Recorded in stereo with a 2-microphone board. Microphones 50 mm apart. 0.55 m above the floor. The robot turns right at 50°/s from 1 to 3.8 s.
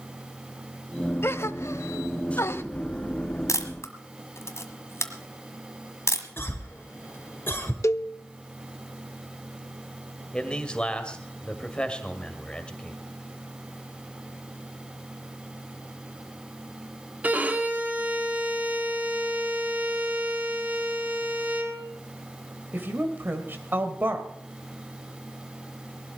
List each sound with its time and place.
1.2 s a gasp: 45° left (ahead or behind), 0.5 m; by 2.6 s 50° left (ahead or behind), 0.5 m
3.5 s a camera shutter: 75° left (ahead or behind), 1.5 m; by 6.3 s 60° left (ahead or behind), 1.5 m
6.4 s a cough: 45° left (ahead or behind), 2 m
7.8 s a cowbell: 65° left (ahead or behind), 0.7 m
10.3 s a man speaking: 15° left (ahead or behind), 1.9 m
17.2 s a violin: 30° right (ahead or behind), 1.4 m
22.7 s a woman speaking: 45° right (ahead or behind), 2.0 m